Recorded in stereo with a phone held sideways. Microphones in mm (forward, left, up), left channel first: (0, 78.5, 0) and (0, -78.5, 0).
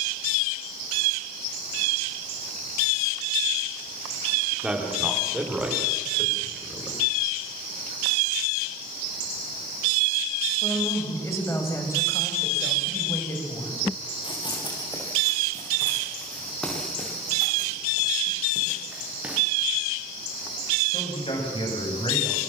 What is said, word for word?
That is not said right. Um, Isabel's answer caused itself to be waited for. Those got together a great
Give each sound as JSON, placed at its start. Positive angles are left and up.
{"t": 4.6, "sound": "a man speaking", "side_deg": -5, "distance_m": 4.5}
{"t": 10.6, "sound": "a woman speaking", "side_deg": 20, "distance_m": 6.0}
{"t": 14.2, "sound": "running footsteps", "side_deg": 30, "distance_m": 6.0}
{"t": 20.9, "sound": "a man speaking", "side_deg": 35, "distance_m": 8.5}